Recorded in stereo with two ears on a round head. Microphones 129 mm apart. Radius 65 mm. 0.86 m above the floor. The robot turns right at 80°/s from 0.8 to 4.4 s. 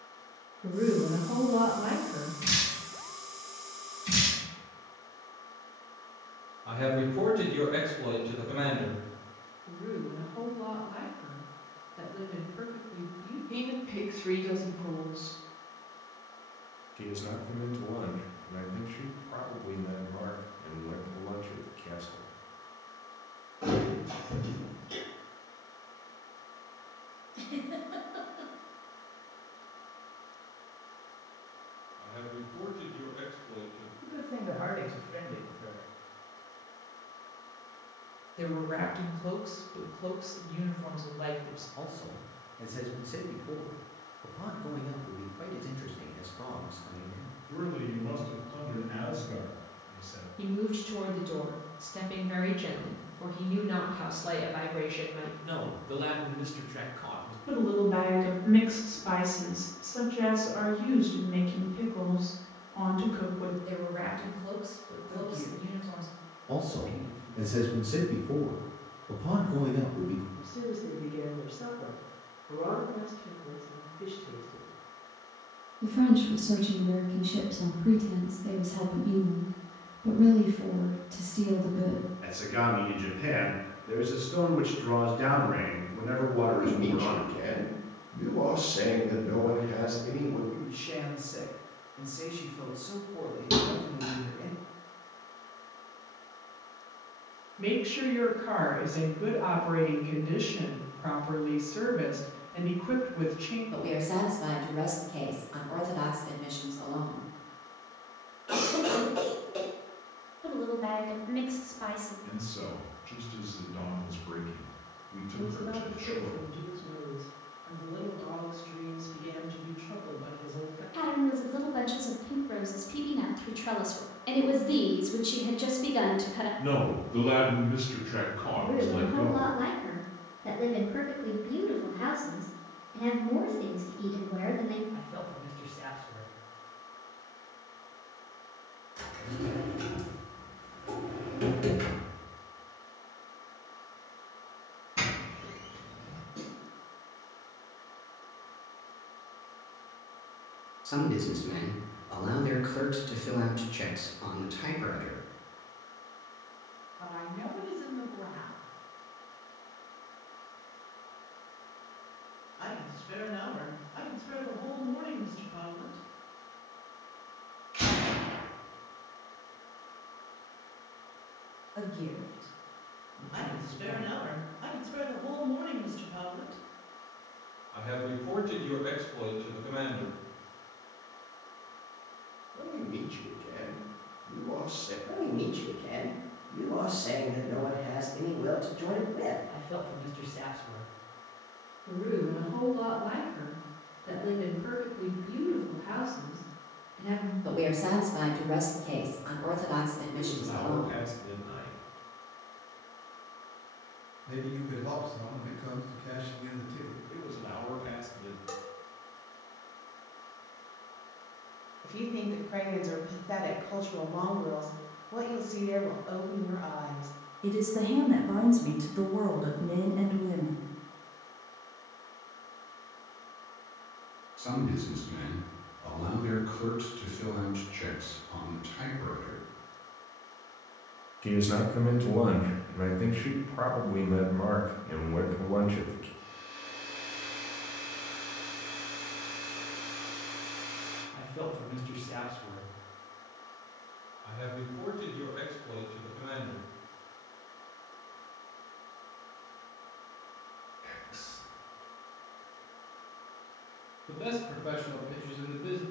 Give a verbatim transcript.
Peru and a whole lot like her. I have reported your exploit to the commander. Peru and a whole lot like her that lived in perfectly beautiful... Peanut picked three dozen pools. She has not come in to lunch, and I think she probably met Mark and went to lunch at the castle. I have reported your exploit to... Good thing the Hardings are friendly with her. They were wrapped in cloaks, but cloaks and uniforms alike were... Also, as has been said before, the pod going up will be quite as interesting as frogs coming down. Surely you must have plundered Asgard, he said. He moved toward the door, stepping very gently, for he knew not how slight a vibration might... No, the Latin Mister Trek caught was... But a little bag of mixed spices, such as are used in making pickles, on to cook with. They were wrapped in cloaks, but cloaks and uniforms... Also, as has been said before, the pod going up will be... As soon as they began their supper, Veronica asked Hippolyte how the fish tasted. The French were searching American ships on pretense they was helping England, but really for to steal the good. At Sagami in Japan, there is a stone which draws down rain whenever water is poured on it. Again? You are saying that no one has any wood... She was sham sick, and say she felt so poorly that nothing would do her any... Make sure your car is in good operating condition, properly serviced, and equipped with chain... But we are satisfied to rest the case on orthodox admissions alone. Put a little bag of mixed spices... And so, just as the dawn was breaking, we took her to the shore. From Duke's nose, and the little dog's dreams began to be troubled by his old... Pattern was of little bunches of pink roses peeping out through trellis work, and it was these which she had just begun to cut up. No, the Latin Mister Trek caught was let go. A whole lot like her, that live in perfectly beautiful houses, and have more things to eat and wear than they... I fell for Mister Sapsworth. Some businessmen allow their clerks to fill out checks on the typewriter. But I know it is in the ground. I can spare an hour. I can spare the whole morning, Mister Parliament. A gift? I can spare an hour. I can spare the whole morning, Mister Parliament. I have reported your exploit to the commander. When we meet you again, you are saying... When we meet you again, you are saying that no one has any will to join it with. I fell for Mister Sapsworth. Peru and a whole lot like her, that live in perfectly beautiful houses, and have... But we are satisfied to rest the case on orthodox admissions alone. It was an hour past midnight. Maybe you could help some when it comes to cashing in the ticket. It was an hour past midnight. If you think that Krayans are pathetic cultural mongrels, what you'll see there will open your eyes. It is the hand that binds me to the world of men and women. Some businessmen allow their clerks to fill out checks on the typewriter. She has not come in to lunch, and I think she probably met Mark and went to lunch at the... I fell for Mister Sapsworth. I have reported your exploit to the commander. X. The best professional pitchers in the business.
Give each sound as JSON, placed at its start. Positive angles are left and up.
{"t": 0.6, "sound": "a woman speaking", "azimuth_deg": -175, "distance_m": 0.8}
{"t": 2.4, "sound": "dripping", "side_deg": -20, "distance_m": 1.7}
{"t": 6.7, "sound": "a man speaking", "side_deg": -60, "distance_m": 1.0}
{"t": 9.7, "sound": "a woman speaking", "side_deg": 0, "distance_m": 0.9}
{"t": 13.5, "sound": "a woman speaking", "side_deg": 10, "distance_m": 0.8}
{"t": 17.0, "sound": "a man speaking", "side_deg": 50, "distance_m": 0.5}
{"t": 23.6, "sound": "a thud", "side_deg": -20, "distance_m": 1.6}
{"t": 27.3, "sound": "a giggle", "side_deg": -65, "distance_m": 1.2}
{"t": 32.0, "sound": "a man speaking", "side_deg": 45, "distance_m": 1.2}
{"t": 34.0, "sound": "a man speaking", "side_deg": -40, "distance_m": 1.5}
{"t": 38.4, "sound": "a woman speaking", "side_deg": 60, "distance_m": 0.7}
{"t": 41.8, "sound": "a man speaking", "side_deg": 15, "distance_m": 0.5}
{"t": 47.5, "sound": "a man speaking", "side_deg": -10, "distance_m": 1.8}
{"t": 50.4, "sound": "a woman speaking", "side_deg": -10, "distance_m": 0.5}
{"t": 55.4, "sound": "a man speaking", "side_deg": -55, "distance_m": 0.7}
{"t": 57.5, "sound": "a woman speaking", "side_deg": 15, "distance_m": 1.5}
{"t": 63.6, "sound": "a woman speaking", "side_deg": -35, "distance_m": 0.9}
{"t": 65.1, "sound": "a woman speaking", "side_deg": -55, "distance_m": 1.0}
{"t": 66.5, "sound": "a man speaking", "side_deg": -40, "distance_m": 1.0}
{"t": 70.3, "sound": "a woman speaking", "side_deg": 45, "distance_m": 1.1}
{"t": 75.8, "sound": "a woman speaking", "side_deg": -55, "distance_m": 1.6}
{"t": 82.2, "sound": "a man speaking", "side_deg": -30, "distance_m": 1.5}
{"t": 86.4, "sound": "a man speaking", "side_deg": 65, "distance_m": 0.6}
{"t": 90.5, "sound": "a man speaking", "side_deg": 10, "distance_m": 0.6}
{"t": 93.5, "sound": "a thud", "side_deg": -45, "distance_m": 1.5}
{"t": 97.6, "sound": "a woman speaking", "side_deg": 5, "distance_m": 1.3}
{"t": 103.7, "sound": "a woman speaking", "side_deg": -5, "distance_m": 0.9}
{"t": 108.5, "sound": "a cough", "side_deg": 0, "distance_m": 1.6}
{"t": 110.4, "sound": "a woman speaking", "side_deg": 0, "distance_m": 1.8}
{"t": 112.2, "sound": "a man speaking", "side_deg": 20, "distance_m": 0.7}
{"t": 115.3, "sound": "a woman speaking", "side_deg": 20, "distance_m": 1.7}
{"t": 120.9, "sound": "a woman speaking", "side_deg": 30, "distance_m": 0.6}
{"t": 126.6, "sound": "a man speaking", "side_deg": 40, "distance_m": 1.1}
{"t": 128.6, "sound": "a woman speaking", "side_deg": 20, "distance_m": 0.8}
{"t": 134.9, "sound": "a man speaking", "side_deg": 5, "distance_m": 1.7}
{"t": 139.0, "sound": "a drawer", "side_deg": -60, "distance_m": 0.8}
{"t": 145.0, "sound": "a doorbell", "side_deg": -20, "distance_m": 1.1}
{"t": 146.3, "sound": "a snare drum", "side_deg": -45, "distance_m": 0.8}
{"t": 150.8, "sound": "a man speaking", "side_deg": 25, "distance_m": 0.7}
{"t": 157.0, "sound": "a woman speaking", "side_deg": 40, "distance_m": 1.1}
{"t": 162.6, "sound": "a woman speaking", "side_deg": 35, "distance_m": 1.0}
{"t": 167.7, "sound": "a gunshot", "side_deg": -45, "distance_m": 1.0}
{"t": 171.8, "sound": "a woman speaking", "side_deg": 5, "distance_m": 1.7}
{"t": 173.3, "sound": "a woman speaking", "side_deg": -40, "distance_m": 0.8}
{"t": 177.7, "sound": "a man speaking", "side_deg": -15, "distance_m": 1.5}
{"t": 182.5, "sound": "a man speaking", "side_deg": 30, "distance_m": 1.6}
{"t": 185.1, "sound": "a man speaking", "side_deg": 15, "distance_m": 1.0}
{"t": 189.5, "sound": "a man speaking", "side_deg": 40, "distance_m": 1.1}
{"t": 191.9, "sound": "a woman speaking", "side_deg": 20, "distance_m": 1.4}
{"t": 197.4, "sound": "a woman speaking", "side_deg": -20, "distance_m": 0.9}
{"t": 200.1, "sound": "a man speaking", "side_deg": 40, "distance_m": 0.6}
{"t": 204.3, "sound": "a man speaking", "side_deg": -55, "distance_m": 1.2}
{"t": 207.1, "sound": "a man speaking", "side_deg": 55, "distance_m": 0.8}
{"t": 208.5, "sound": "a bell", "side_deg": 5, "distance_m": 0.6}
{"t": 211.8, "sound": "a woman speaking", "side_deg": 20, "distance_m": 0.6}
{"t": 217.4, "sound": "a woman speaking", "side_deg": -20, "distance_m": 0.5}
{"t": 224.4, "sound": "a man speaking", "side_deg": -20, "distance_m": 1.7}
{"t": 231.2, "sound": "a man speaking", "side_deg": 15, "distance_m": 0.5}
{"t": 236.2, "sound": "a hair dryer", "side_deg": -30, "distance_m": 0.9}
{"t": 241.1, "sound": "a man speaking", "side_deg": 35, "distance_m": 0.6}
{"t": 244.2, "sound": "a man speaking", "side_deg": -15, "distance_m": 1.7}
{"t": 250.8, "sound": "whispering", "side_deg": 45, "distance_m": 1.0}
{"t": 254.1, "sound": "a man speaking", "side_deg": 35, "distance_m": 0.5}